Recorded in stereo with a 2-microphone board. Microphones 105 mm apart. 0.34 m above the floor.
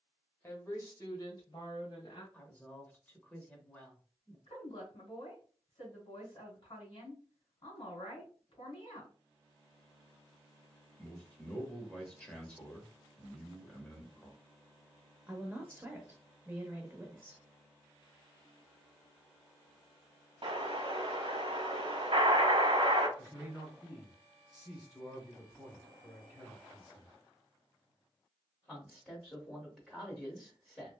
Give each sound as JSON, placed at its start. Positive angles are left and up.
{"t": 0.4, "sound": "a woman speaking", "side_deg": 20, "distance_m": 1.0}
{"t": 2.3, "sound": "a woman speaking", "side_deg": 15, "distance_m": 0.8}
{"t": 4.5, "sound": "a woman speaking", "side_deg": 45, "distance_m": 1.9}
{"t": 11.0, "sound": "a man speaking", "side_deg": 10, "distance_m": 0.9}
{"t": 15.3, "sound": "a woman speaking", "side_deg": -20, "distance_m": 0.8}
{"t": 20.4, "sound": "an explosion", "side_deg": -60, "distance_m": 0.7}
{"t": 23.2, "sound": "a man speaking", "side_deg": 20, "distance_m": 2.0}
{"t": 28.7, "sound": "a man speaking", "side_deg": 0, "distance_m": 1.1}